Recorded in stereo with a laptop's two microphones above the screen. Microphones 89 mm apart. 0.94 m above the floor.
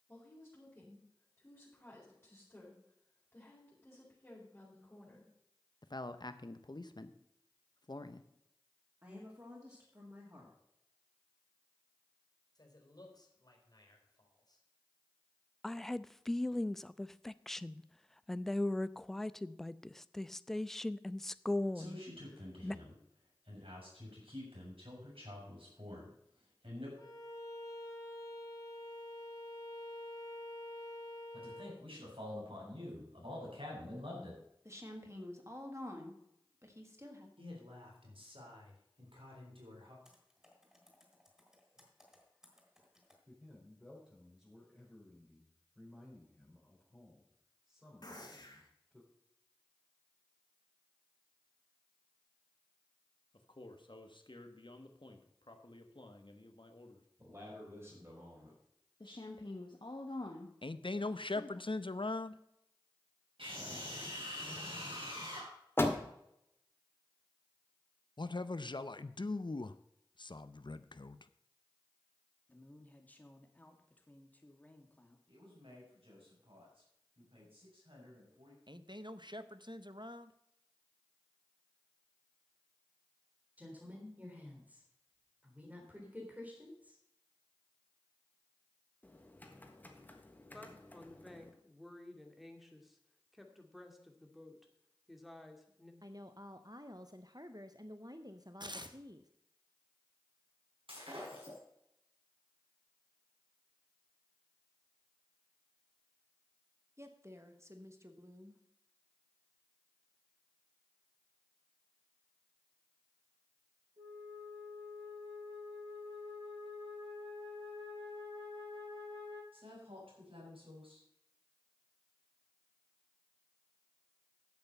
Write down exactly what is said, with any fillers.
While he was looking, too surprised to stir, the hand disappeared round the corner. The fellow acting the policeman, Florian. I am a Frondist from my heart. Says it looks like Niagara Falls. I had feelings of affection, and they were requited by detestation and scorn. So she took them to Ma- him, and asked him to keep them till her child was born, and no... But to think we should have fallen upon you, of all the cabmen in London. The champagne was all gone, but he still had... He had laughed and sighed and caught into her heart. To him, Beltone was wherever leading, reminding him of home. Summer to... Of course, I was scared beyond the point of properly applying any of my orders. The latter listened a moment. The champagne was all gone. Ain't they no Shepherdsons around? Whatever shall I do? Sobbed Redcoat. The moon had shone out between two rain clouds. It was made for Joseph Potts, who paid six hundred forty... Ain't they no Shepherdsons around? Gentlemen, your hands. Are we not pretty good Christians? Buck on the bank, worried and anxious, kept abreast of the boat. His eyes... N- I know all isles and harbors and the windings of all the seas. Get there, said Mister Bloom. Serve hot with lemon sauce.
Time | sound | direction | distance
0.1 | a woman speaking | 20° left (ahead or behind) | 5.5 m
5.8 | a man speaking | 55° left (ahead or behind) | 0.9 m
9.0 | a woman speaking | 35° right (ahead or behind) | 2.5 m
12.6 | a man speaking | 45° left (ahead or behind) | 4 m
15.6 | a woman speaking | 5° left (ahead or behind) | 0.5 m
21.8 | a man speaking | 80° right | 7 m
27.0 | a violin | 40° left (ahead or behind) | 2 m
31.3 | a man speaking | 85° right | 7 m
34.6 | a woman speaking | 30° right (ahead or behind) | 1.7 m
37.4 | a man speaking | 80° right | 4 m
40.0 | typing on a keyboard | 10° right (ahead or behind) | 2.5 m
43.3 | a man speaking | centre (ahead or behind) | 5 m
48.0 | a gunshot | 50° left (ahead or behind) | 1.9 m
53.3 | a man speaking | 65° left (ahead or behind) | 1.5 m
57.2 | a man speaking | 30° right (ahead or behind) | 5 m
59.0 | a woman speaking | 60° left (ahead or behind) | 1.2 m
60.6 | a man speaking | 70° left (ahead or behind) | 0.7 m
63.4 | a scream | 75° right (ahead or behind) | 5.5 m
65.8 | a door slam | 25° left (ahead or behind) | 1.9 m
68.2 | a man speaking | 60° left (ahead or behind) | 0.5 m
72.5 | a man speaking | 20° left (ahead or behind) | 2.5 m
75.3 | a man speaking | 85° right | 6.5 m
78.7 | a man speaking | 55° right (ahead or behind) | 0.7 m
83.6 | a woman speaking | 15° right (ahead or behind) | 3.5 m
89.0 | typing on a keyboard | 20° left (ahead or behind) | 1.3 m
90.5 | a woman speaking | centre (ahead or behind) | 2.5 m
96.0 | a woman speaking | 45° right (ahead or behind) | 0.5 m
98.6 | tearing paper | 55° right (ahead or behind) | 0.7 m
100.9 | breaking glass | 85° right | 5.5 m
107.0 | a woman speaking | 30° right (ahead or behind) | 1.2 m
114.0 | a flute | 65° right (ahead or behind) | 7.5 m
119.5 | a woman speaking | 85° right | 5.5 m